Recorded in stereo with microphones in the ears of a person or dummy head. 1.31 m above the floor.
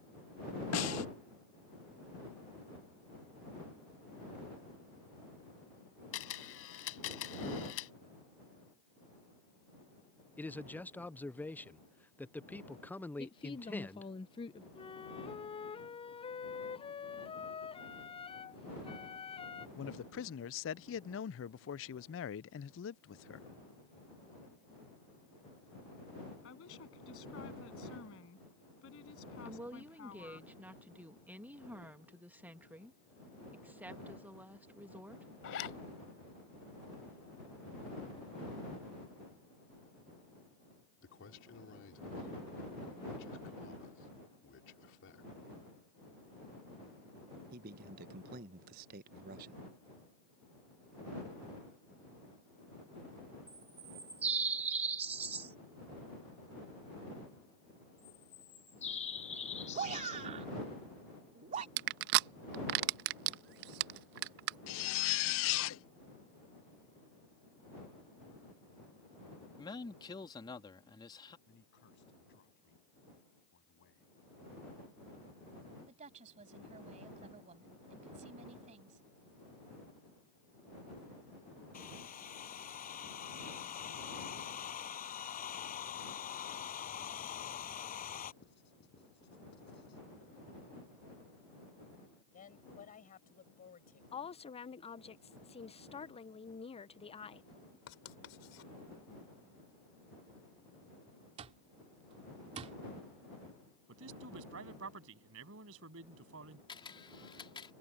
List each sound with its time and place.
0.7 s a snare drum: 80° left
6.1 s a camera shutter: 75° left (ahead or behind)
10.4 s a man speaking: 10° left (ahead or behind)
13.2 s a woman speaking: 25° left (ahead or behind)
14.8 s a flute: 30° left (ahead or behind)
19.8 s a man speaking: 65° left (ahead or behind)
26.4 s a woman speaking: 75° left (ahead or behind)
29.4 s a woman speaking: 10° right (ahead or behind)
35.4 s a zipper: 70° left (ahead or behind)
41.0 s a man speaking: 70° left (ahead or behind)
47.5 s a man speaking: 50° right (ahead or behind)
53.5 s a bird: 10° right (ahead or behind)
58.0 s a bird: 35° left (ahead or behind)
59.8 s a shout: 45° right (ahead or behind)
61.8 s crushing: 65° right (ahead or behind)
64.7 s a zipper: 70° left (ahead or behind)
69.6 s a man speaking: 25° left (ahead or behind)
71.5 s a man speaking: 65° left (ahead or behind)
75.9 s a woman speaking: 35° right (ahead or behind)
81.7 s a hair dryer: 45° left (ahead or behind)
88.4 s writing: 55° left (ahead or behind)
92.3 s a woman speaking: 45° left (ahead or behind)
94.1 s a woman speaking: 30° left (ahead or behind)
97.9 s writing: 80° left
101.4 s an alarm clock: 35° right (ahead or behind)
103.9 s a man speaking: 80° right
106.7 s a camera shutter: 25° left (ahead or behind)